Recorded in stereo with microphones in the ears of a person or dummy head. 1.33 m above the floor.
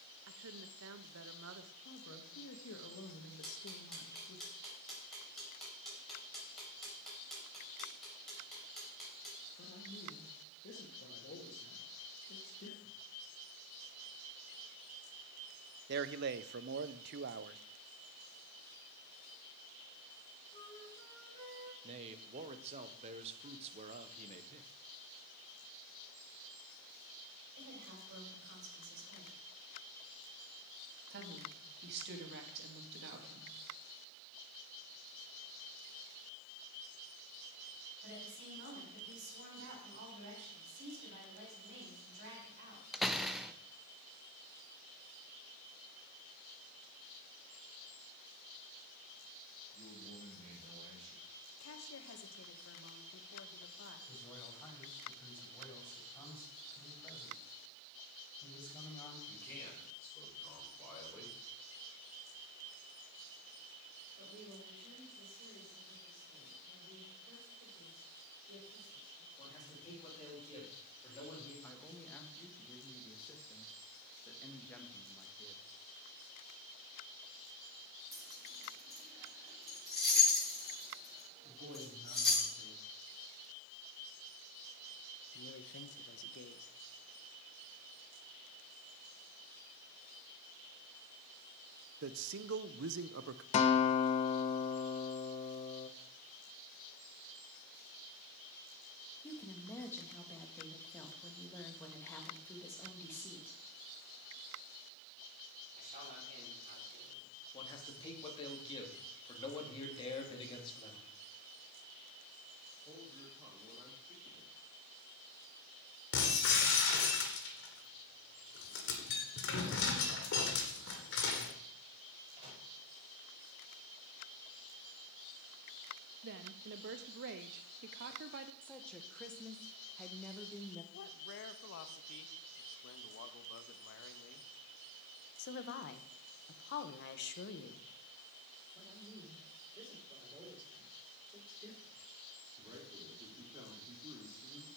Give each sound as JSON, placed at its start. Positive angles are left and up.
{"t": 0.3, "sound": "a woman speaking", "side_deg": -70, "distance_m": 0.7}
{"t": 1.9, "sound": "a woman speaking", "side_deg": 85, "distance_m": 1.7}
{"t": 3.4, "sound": "ticking", "side_deg": 5, "distance_m": 4.5}
{"t": 9.6, "sound": "a man speaking", "side_deg": 55, "distance_m": 2.0}
{"t": 15.9, "sound": "a man speaking", "side_deg": -50, "distance_m": 0.6}
{"t": 20.5, "sound": "a flute", "side_deg": 25, "distance_m": 3.5}
{"t": 21.8, "sound": "a man speaking", "side_deg": -35, "distance_m": 1.0}
{"t": 27.6, "sound": "a woman speaking", "side_deg": -55, "distance_m": 4.5}
{"t": 31.1, "sound": "a woman speaking", "side_deg": -60, "distance_m": 2.5}
{"t": 38.0, "sound": "a woman speaking", "side_deg": -55, "distance_m": 4.5}
{"t": 42.9, "sound": "a door slam", "side_deg": 0, "distance_m": 0.6}
{"t": 49.7, "sound": "a man speaking", "side_deg": -35, "distance_m": 6.0}
{"t": 51.5, "sound": "a woman speaking", "side_deg": 75, "distance_m": 1.7}
{"t": 54.1, "sound": "a man speaking", "side_deg": 10, "distance_m": 5.5}
{"t": 59.3, "sound": "a man speaking", "side_deg": 15, "distance_m": 6.5}
{"t": 64.2, "sound": "a woman speaking", "side_deg": -50, "distance_m": 4.5}
{"t": 69.4, "sound": "a man speaking", "side_deg": 15, "distance_m": 4.0}
{"t": 71.6, "sound": "a man speaking", "side_deg": 15, "distance_m": 1.8}
{"t": 78.1, "sound": "keys jangling", "side_deg": 0, "distance_m": 7.5}
{"t": 81.4, "sound": "a man speaking", "side_deg": -60, "distance_m": 4.5}
{"t": 85.3, "sound": "a man speaking", "side_deg": 65, "distance_m": 1.0}
{"t": 92.0, "sound": "a man speaking", "side_deg": -60, "distance_m": 0.7}
{"t": 93.5, "sound": "a guitar", "side_deg": 30, "distance_m": 0.7}
{"t": 99.2, "sound": "a woman speaking", "side_deg": 15, "distance_m": 1.7}
{"t": 105.8, "sound": "a man speaking", "side_deg": -35, "distance_m": 5.0}
{"t": 107.5, "sound": "a man speaking", "side_deg": 25, "distance_m": 2.5}
{"t": 112.8, "sound": "a man speaking", "side_deg": -10, "distance_m": 2.5}
{"t": 116.1, "sound": "breaking glass", "side_deg": 60, "distance_m": 2.5}
{"t": 122.4, "sound": "a microwave", "side_deg": -35, "distance_m": 6.5}
{"t": 126.2, "sound": "a woman speaking", "side_deg": -55, "distance_m": 0.6}
{"t": 128.6, "sound": "a woman speaking", "side_deg": 5, "distance_m": 1.4}
{"t": 130.9, "sound": "a man speaking", "side_deg": 70, "distance_m": 1.3}
{"t": 135.4, "sound": "a woman speaking", "side_deg": 55, "distance_m": 1.0}
{"t": 138.8, "sound": "a man speaking", "side_deg": -15, "distance_m": 4.5}
{"t": 142.6, "sound": "a man speaking", "side_deg": -20, "distance_m": 3.0}